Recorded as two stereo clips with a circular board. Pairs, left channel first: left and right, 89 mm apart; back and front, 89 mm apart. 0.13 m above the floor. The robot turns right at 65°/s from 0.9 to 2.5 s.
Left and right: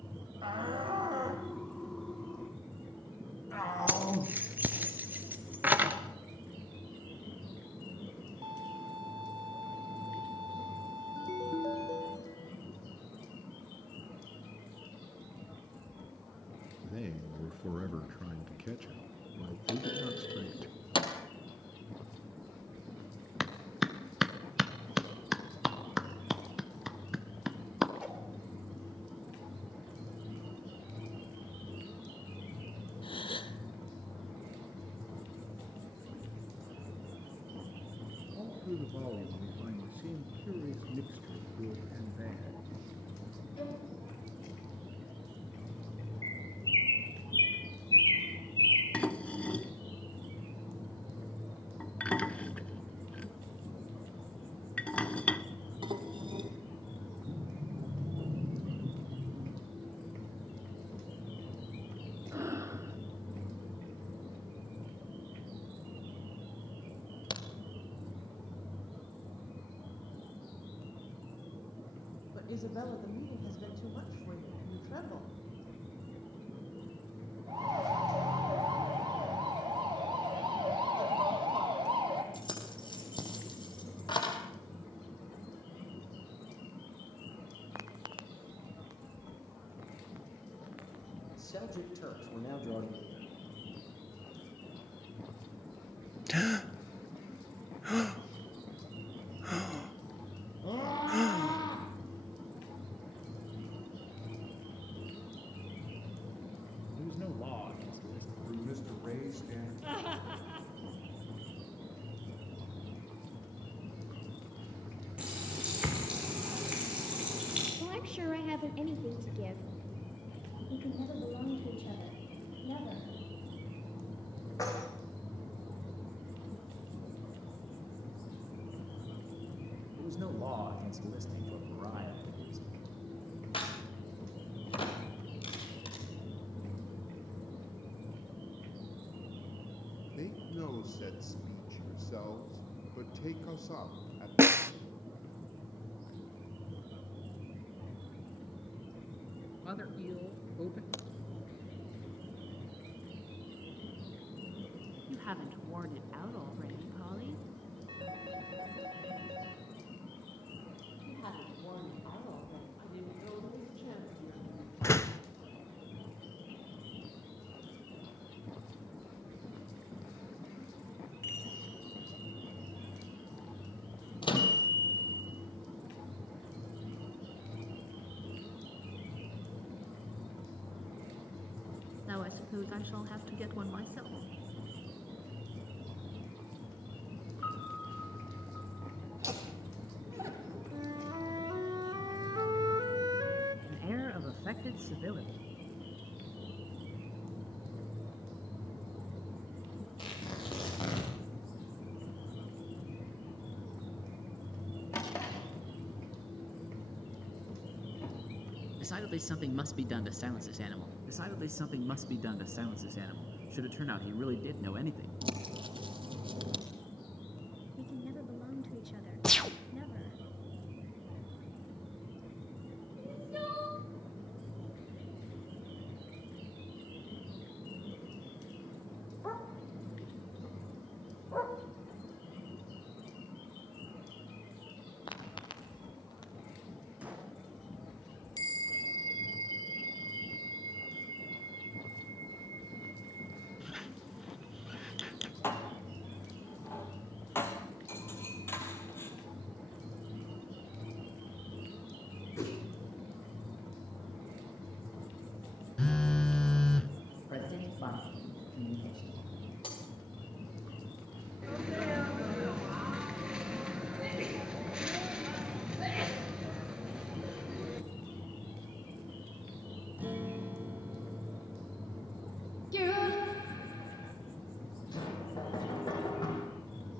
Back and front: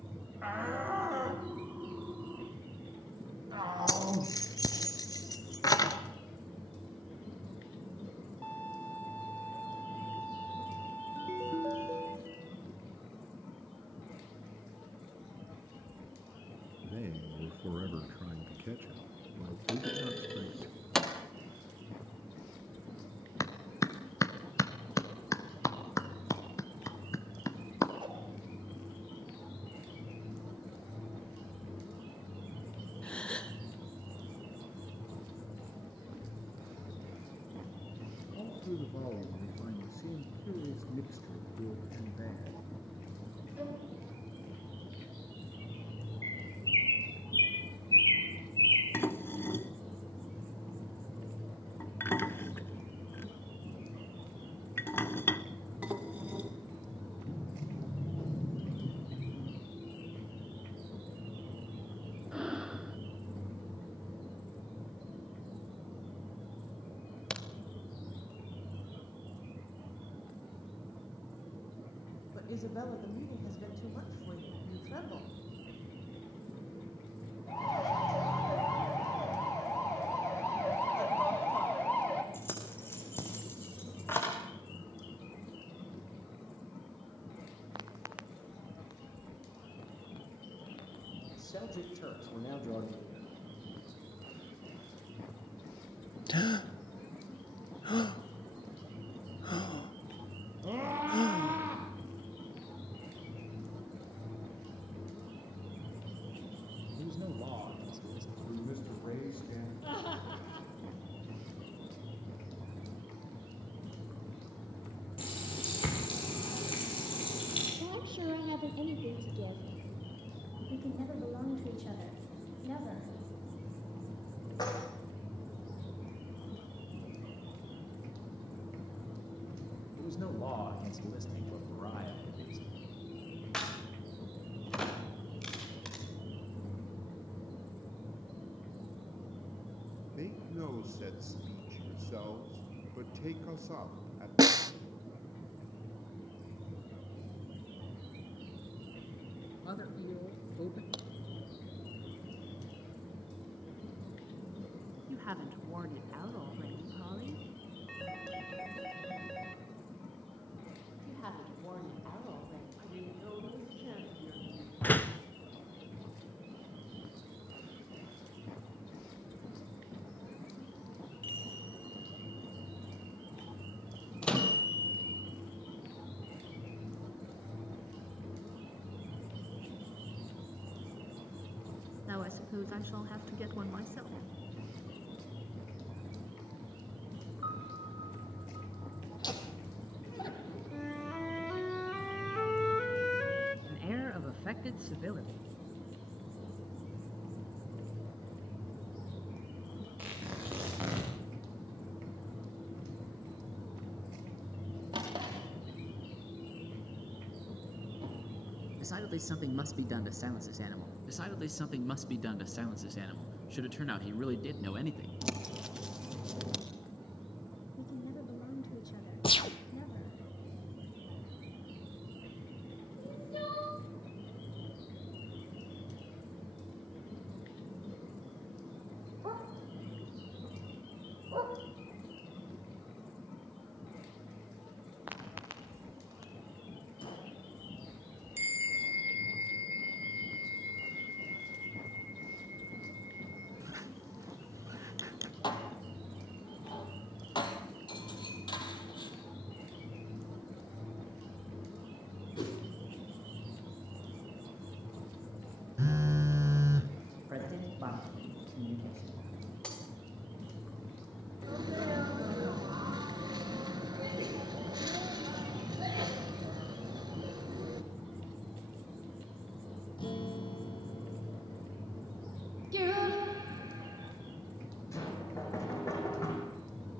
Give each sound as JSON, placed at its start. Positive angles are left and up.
{"t": 0.4, "sound": "a shout", "azimuth_deg": -70, "distance_m": 5.0}
{"t": 3.9, "sound": "keys jangling", "azimuth_deg": -155, "distance_m": 1.6}
{"t": 8.4, "sound": "a violin", "azimuth_deg": -110, "distance_m": 1.0}
{"t": 11.2, "sound": "a ringtone", "azimuth_deg": 55, "distance_m": 0.7}
{"t": 16.8, "sound": "a man speaking", "azimuth_deg": -15, "distance_m": 1.5}
{"t": 19.7, "sound": "a clunk", "azimuth_deg": 95, "distance_m": 2.5}
{"t": 23.4, "sound": "a clap", "azimuth_deg": -175, "distance_m": 1.3}
{"t": 28.0, "sound": "a whoosh", "azimuth_deg": -10, "distance_m": 3.5}
{"t": 33.0, "sound": "a gasp", "azimuth_deg": 100, "distance_m": 0.9}
{"t": 38.4, "sound": "a man speaking", "azimuth_deg": -150, "distance_m": 1.7}
{"t": 43.6, "sound": "a violin", "azimuth_deg": 70, "distance_m": 6.5}
{"t": 46.2, "sound": "a bird", "azimuth_deg": 135, "distance_m": 3.5}
{"t": 48.9, "sound": "dishes clattering", "azimuth_deg": 150, "distance_m": 0.8}
{"t": 55.8, "sound": "dishes clattering", "azimuth_deg": -75, "distance_m": 2.5}
{"t": 57.3, "sound": "a sliding door", "azimuth_deg": -130, "distance_m": 5.5}
{"t": 62.3, "sound": "breathing", "azimuth_deg": -75, "distance_m": 0.5}
{"t": 67.3, "sound": "a crack", "azimuth_deg": 100, "distance_m": 1.4}
{"t": 72.3, "sound": "a woman speaking", "azimuth_deg": 130, "distance_m": 4.5}
{"t": 77.5, "sound": "a siren", "azimuth_deg": -135, "distance_m": 7.0}
{"t": 82.3, "sound": "keys jangling", "azimuth_deg": 115, "distance_m": 3.5}
{"t": 87.8, "sound": "footsteps", "azimuth_deg": -30, "distance_m": 0.8}
{"t": 91.4, "sound": "a man speaking", "azimuth_deg": 135, "distance_m": 5.5}
{"t": 96.3, "sound": "a gasp", "azimuth_deg": 180, "distance_m": 0.7}
{"t": 100.6, "sound": "a scream", "azimuth_deg": 60, "distance_m": 3.0}
{"t": 107.0, "sound": "a man speaking", "azimuth_deg": 20, "distance_m": 3.5}
{"t": 108.5, "sound": "a man speaking", "azimuth_deg": 180, "distance_m": 8.0}
{"t": 109.8, "sound": "laughter", "azimuth_deg": -165, "distance_m": 3.0}
{"t": 115.2, "sound": "a running tap", "azimuth_deg": -165, "distance_m": 7.0}
{"t": 117.8, "sound": "a woman speaking", "azimuth_deg": -10, "distance_m": 2.5}
{"t": 120.7, "sound": "a woman speaking", "azimuth_deg": 90, "distance_m": 8.0}
{"t": 124.6, "sound": "keys jangling", "azimuth_deg": 140, "distance_m": 6.5}
{"t": 130.0, "sound": "a man speaking", "azimuth_deg": -140, "distance_m": 5.0}
{"t": 133.5, "sound": "a crack", "azimuth_deg": 95, "distance_m": 7.0}
{"t": 140.1, "sound": "a man speaking", "azimuth_deg": 50, "distance_m": 2.0}
{"t": 144.4, "sound": "a snare drum", "azimuth_deg": -35, "distance_m": 0.6}
{"t": 149.6, "sound": "a woman speaking", "azimuth_deg": 175, "distance_m": 1.7}
{"t": 150.9, "sound": "a crack", "azimuth_deg": 30, "distance_m": 0.6}
{"t": 155.1, "sound": "a woman speaking", "azimuth_deg": -40, "distance_m": 1.8}
{"t": 157.9, "sound": "a phone ringing", "azimuth_deg": -95, "distance_m": 1.9}
{"t": 161.1, "sound": "a woman speaking", "azimuth_deg": 105, "distance_m": 5.5}
{"t": 162.8, "sound": "a woman speaking", "azimuth_deg": 75, "distance_m": 8.5}
{"t": 164.8, "sound": "a door slam", "azimuth_deg": 120, "distance_m": 1.1}
{"t": 171.2, "sound": "a chime", "azimuth_deg": 30, "distance_m": 3.5}
{"t": 174.2, "sound": "a microwave", "azimuth_deg": 100, "distance_m": 3.5}
{"t": 182.1, "sound": "a woman speaking", "azimuth_deg": -40, "distance_m": 1.7}
{"t": 187.4, "sound": "a piano", "azimuth_deg": 25, "distance_m": 6.5}
{"t": 189.2, "sound": "laughter", "azimuth_deg": -145, "distance_m": 5.0}
{"t": 190.7, "sound": "a flute", "azimuth_deg": -90, "distance_m": 1.6}
{"t": 193.7, "sound": "a man speaking", "azimuth_deg": -65, "distance_m": 1.3}
{"t": 200.0, "sound": "tearing paper", "azimuth_deg": 70, "distance_m": 9.5}
{"t": 204.9, "sound": "a drawer", "azimuth_deg": 35, "distance_m": 7.0}
{"t": 208.8, "sound": "a man speaking", "azimuth_deg": -10, "distance_m": 1.3}
{"t": 211.1, "sound": "a man speaking", "azimuth_deg": -85, "distance_m": 1.2}
{"t": 215.2, "sound": "a bird", "azimuth_deg": -80, "distance_m": 2.0}
{"t": 217.8, "sound": "a woman speaking", "azimuth_deg": -175, "distance_m": 2.0}
{"t": 219.2, "sound": "a gunshot", "azimuth_deg": 175, "distance_m": 1.1}
{"t": 223.0, "sound": "crying", "azimuth_deg": -165, "distance_m": 8.0}
{"t": 229.2, "sound": "a dog barking", "azimuth_deg": 25, "distance_m": 3.5}
{"t": 235.1, "sound": "footsteps", "azimuth_deg": 70, "distance_m": 4.0}
{"t": 237.0, "sound": "a gunshot", "azimuth_deg": -165, "distance_m": 3.5}
{"t": 238.4, "sound": "a bell", "azimuth_deg": 55, "distance_m": 2.0}
{"t": 243.6, "sound": "a squeak", "azimuth_deg": -10, "distance_m": 0.6}
{"t": 245.4, "sound": "dishes clattering", "azimuth_deg": 150, "distance_m": 2.5}
{"t": 252.4, "sound": "a whoosh", "azimuth_deg": 150, "distance_m": 7.5}
{"t": 255.8, "sound": "a phone buzzing", "azimuth_deg": 15, "distance_m": 0.6}
{"t": 257.3, "sound": "a man speaking", "azimuth_deg": 60, "distance_m": 9.5}
{"t": 259.6, "sound": "breaking glass", "azimuth_deg": 100, "distance_m": 7.0}
{"t": 261.4, "sound": "a sneeze", "azimuth_deg": -10, "distance_m": 2.5}
{"t": 270.0, "sound": "a guitar", "azimuth_deg": -160, "distance_m": 1.3}
{"t": 272.7, "sound": "singing", "azimuth_deg": 45, "distance_m": 3.0}
{"t": 274.9, "sound": "knocking", "azimuth_deg": 125, "distance_m": 6.0}